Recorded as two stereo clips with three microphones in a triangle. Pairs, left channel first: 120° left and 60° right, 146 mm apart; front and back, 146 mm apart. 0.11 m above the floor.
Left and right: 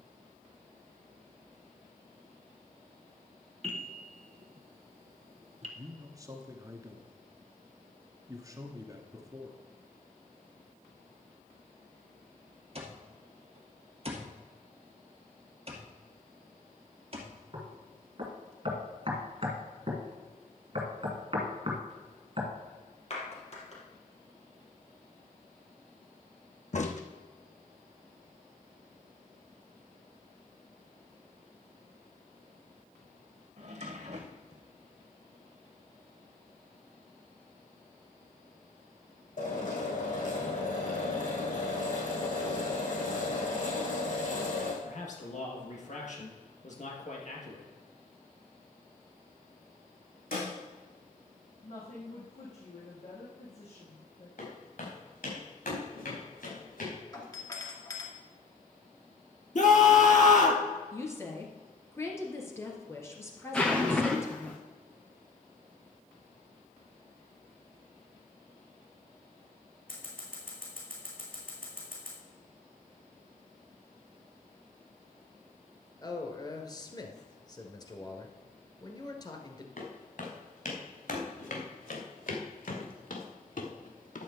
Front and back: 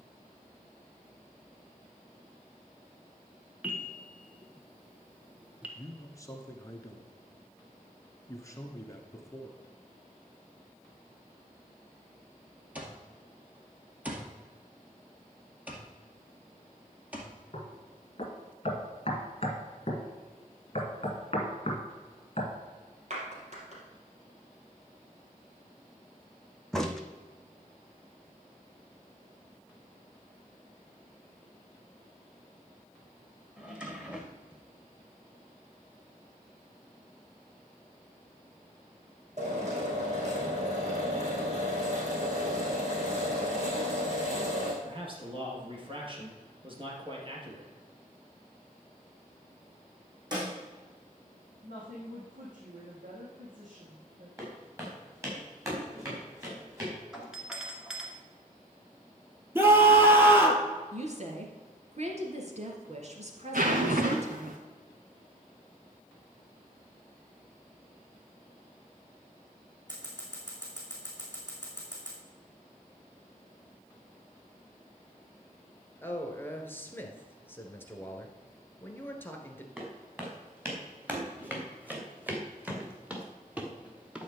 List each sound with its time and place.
3.6 s a bell: 100° right, 1.3 m
5.8 s a man speaking: 35° right, 1.3 m
12.8 s an alarm clock: 100° right, 1.9 m
17.5 s knocking: 25° right, 1.9 m
23.1 s a clap: 155° left, 3 m
26.7 s a crack: 90° left, 1.0 m
33.6 s a drawer: 100° right, 2 m
39.4 s a drill: 145° left, 4 m
44.8 s a man speaking: 135° left, 3 m
50.3 s a snare drum: 120° left, 4.5 m
51.6 s a woman speaking: 145° left, 4.5 m
54.4 s footsteps: 110° left, 5.5 m
57.1 s a doorbell: 100° left, 1.9 m
59.5 s a scream: 110° left, 2 m
60.9 s a woman speaking: 175° right, 2.5 m
63.5 s a zipper: 160° right, 2 m
69.9 s scissors: 120° left, 3.5 m
76.0 s a man speaking: 70° left, 1.5 m
79.8 s footsteps: 105° left, 4.5 m; by 84.3 s 95° left, 1.4 m